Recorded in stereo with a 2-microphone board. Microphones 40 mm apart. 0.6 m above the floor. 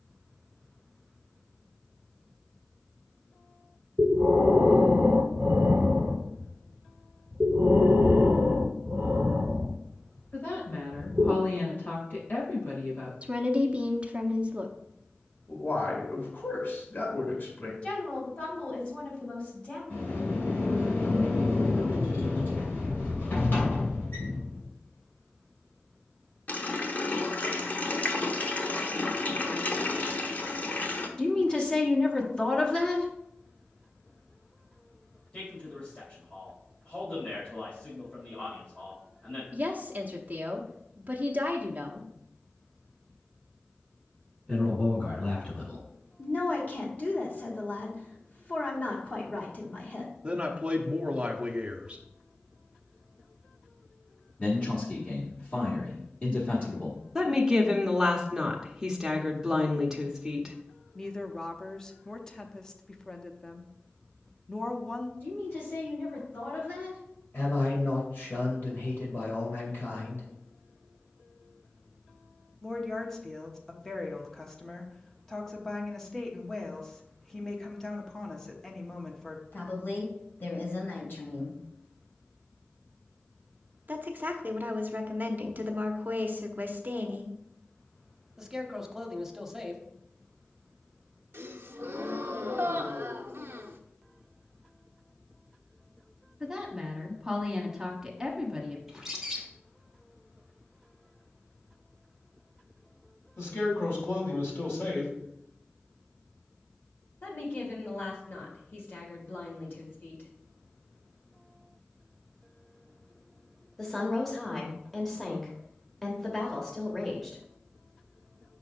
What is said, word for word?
For that matter, Pollyanna talked to everybody about Serenity beamed from his look. Do you mean to say you never thought of that? Take them to the reception hall. Hold them there till I signal from the audience hall, and then... Yes, answered Theo, but he died, you know. General Beauregard laughed a little. No, I can't do that, said the lad, for I'm not quite right in my head. Then I played more lively airs. Then Trotsky came, fiery, indefatigable. Let me give him the last knot. He staggered blindly to his feet. Neither robbers nor Tempest befriended them, nor one... Do you mean to say you never thought of that? Am I not shunned and hated by all mankind? Lord Yardsfield, a very old customer, talks of buying an estate in Wales. He may come down upon us at any moment for... Probably there is a night train. That's exactly what I was recommending to the Marquis Seguestani. The Scarecrow's clothing is still safe. For that matter, Pollyanna talked to everybody. The Scarecrow's clothing is still safe. Let me give him the last knot. He staggered blindly to his feet. The sun rose high and sank, and the battle still raged.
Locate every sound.
4.0 s breathing: 70° right (ahead or behind), 1.4 m
10.3 s a woman speaking: 55° left (ahead or behind), 3 m
13.2 s a woman speaking: 30° right (ahead or behind), 0.8 m
15.5 s a man speaking: 60° left (ahead or behind), 2 m
17.8 s a woman speaking: 35° left (ahead or behind), 3.5 m
19.9 s a sliding door: 55° left (ahead or behind), 3 m
26.5 s a running tap: 45° left (ahead or behind), 0.8 m
31.2 s a woman speaking: 30° left (ahead or behind), 1.2 m
35.3 s a man speaking: 25° left (ahead or behind), 3.5 m
39.5 s a woman speaking: 40° right (ahead or behind), 0.8 m
44.5 s a man speaking: 10° left (ahead or behind), 2.5 m
46.2 s a woman speaking: 40° left (ahead or behind), 1.8 m
50.2 s a man speaking: 20° right (ahead or behind), 0.7 m
54.4 s a man speaking: 40° left (ahead or behind), 1.1 m
57.1 s a woman speaking: 5° right (ahead or behind), 0.8 m
61.0 s a woman speaking: 20° left (ahead or behind), 0.6 m
65.2 s a woman speaking: 55° left (ahead or behind), 3 m
67.3 s a man speaking: 65° left (ahead or behind), 2.5 m
72.6 s a woman speaking: 15° left (ahead or behind), 1.0 m
79.5 s a woman speaking: 60° left (ahead or behind), 2.5 m
83.9 s a woman speaking: 45° right (ahead or behind), 0.9 m
88.4 s a man speaking: 10° right (ahead or behind), 0.9 m
91.3 s a gasp: 70° right (ahead or behind), 0.7 m
96.4 s a woman speaking: 10° right (ahead or behind), 1.3 m
98.9 s a bird: 5° right (ahead or behind), 1.2 m
103.4 s a man speaking: 70° left (ahead or behind), 3 m
107.2 s a woman speaking: 70° left (ahead or behind), 1.8 m
113.8 s a woman speaking: 10° left (ahead or behind), 1.1 m